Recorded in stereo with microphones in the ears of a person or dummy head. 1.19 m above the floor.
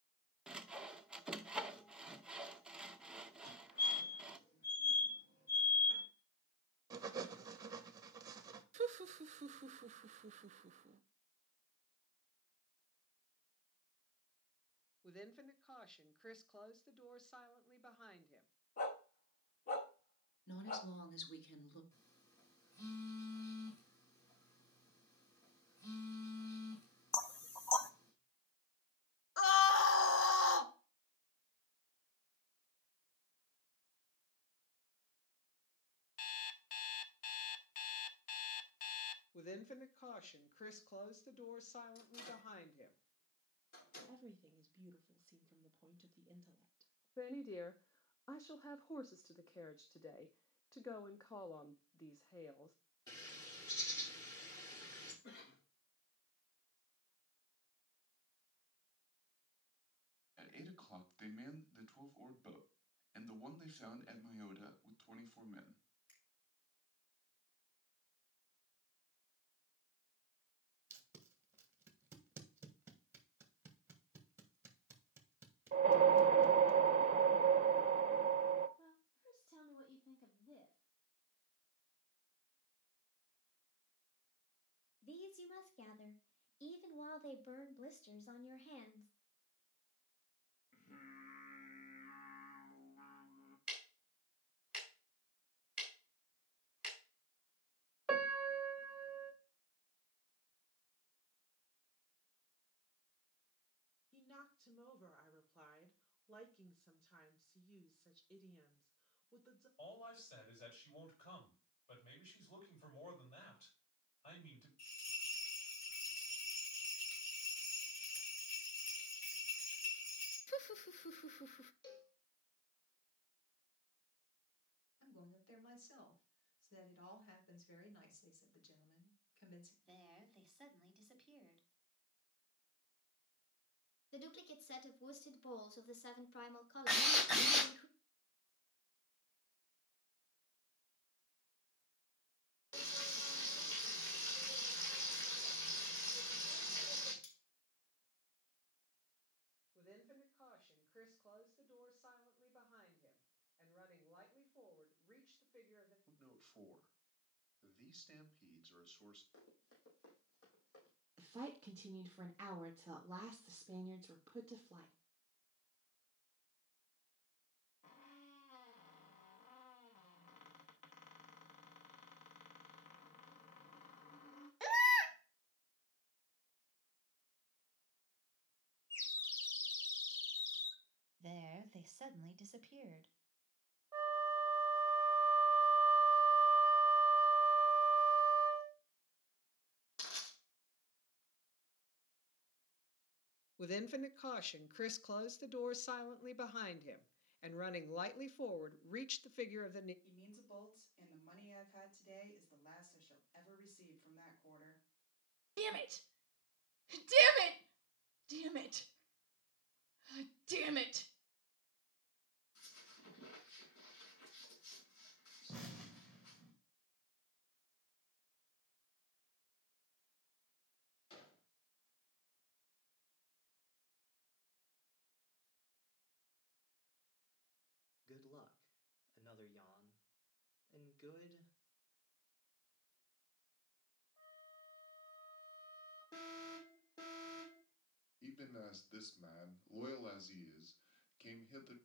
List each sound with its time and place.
0.5 s sawing: centre (ahead or behind), 0.6 m
3.5 s a fire alarm: 55° left (ahead or behind), 5 m
6.9 s writing: 20° right (ahead or behind), 0.9 m
8.7 s laughter: 35° right (ahead or behind), 0.7 m
15.0 s a woman speaking: centre (ahead or behind), 0.9 m
18.8 s a dog barking: 45° left (ahead or behind), 1.3 m
20.5 s a woman speaking: 60° left (ahead or behind), 2 m
21.9 s a phone buzzing: 20° left (ahead or behind), 2.0 m
27.1 s knocking: 10° left (ahead or behind), 0.7 m
29.4 s a scream: 65° left (ahead or behind), 0.9 m
36.2 s an alarm clock: 50° left (ahead or behind), 0.8 m
39.3 s a woman speaking: 40° left (ahead or behind), 1.1 m
42.0 s a microwave: 50° left (ahead or behind), 3.5 m
44.1 s a woman speaking: 15° right (ahead or behind), 2.5 m
47.2 s a woman speaking: 20° left (ahead or behind), 0.5 m
53.1 s a bird: 15° left (ahead or behind), 2 m
55.2 s a cough: 55° left (ahead or behind), 1.5 m
60.4 s a man speaking: 5° left (ahead or behind), 3 m
66.1 s a finger snap: 65° left (ahead or behind), 4.5 m
70.9 s tape being pulled: 10° right (ahead or behind), 1.3 m
75.7 s a whoosh: 35° right (ahead or behind), 0.6 m
78.8 s a woman speaking: 25° left (ahead or behind), 1.6 m
85.0 s a woman speaking: 40° left (ahead or behind), 1.4 m
90.7 s singing: 45° left (ahead or behind), 1.1 m
93.7 s ticking: 5° right (ahead or behind), 3 m
98.1 s a piano: 5° right (ahead or behind), 1.5 m
104.1 s a woman speaking: centre (ahead or behind), 1.2 m
109.8 s a man speaking: 40° left (ahead or behind), 6 m
114.8 s a bell: 45° left (ahead or behind), 4 m
120.5 s laughter: 40° left (ahead or behind), 0.8 m
121.8 s a cowbell: 25° left (ahead or behind), 1.4 m
125.0 s a woman speaking: 75° left (ahead or behind), 3.5 m
129.8 s a woman speaking: centre (ahead or behind), 2.5 m
134.1 s a woman speaking: 55° left (ahead or behind), 2.5 m
136.9 s a drill: 5° left (ahead or behind), 3.5 m
142.7 s frying: 15° left (ahead or behind), 2.5 m
147.2 s cutlery clinking: 80° left, 3 m
149.8 s a woman speaking: 5° left (ahead or behind), 2 m
156.1 s a man speaking: 5° left (ahead or behind), 2.5 m
159.3 s running footsteps: 60° left (ahead or behind), 3 m
161.2 s a woman speaking: 15° right (ahead or behind), 2.0 m
167.8 s a squeak: 40° left (ahead or behind), 1.0 m
174.6 s a baby crying: centre (ahead or behind), 2 m
178.9 s a bird: 10° left (ahead or behind), 0.9 m
181.2 s a woman speaking: 35° right (ahead or behind), 0.8 m
183.9 s a flute: 10° right (ahead or behind), 1.3 m
190.0 s crushing: 65° left (ahead or behind), 3.5 m
193.6 s a woman speaking: 40° left (ahead or behind), 0.7 m
200.0 s a woman speaking: 45° left (ahead or behind), 5 m
205.6 s a shout: 55° right (ahead or behind), 0.6 m
212.6 s a squeak: 80° left, 4 m
215.5 s an explosion: 5° left (ahead or behind), 2 m
221.1 s a gunshot: 30° left (ahead or behind), 1.8 m
228.1 s a man speaking: 20° left (ahead or behind), 1.5 m
234.2 s a flute: 25° left (ahead or behind), 5 m
236.1 s an alarm: 20° left (ahead or behind), 2.5 m
238.2 s a man speaking: 30° left (ahead or behind), 2.5 m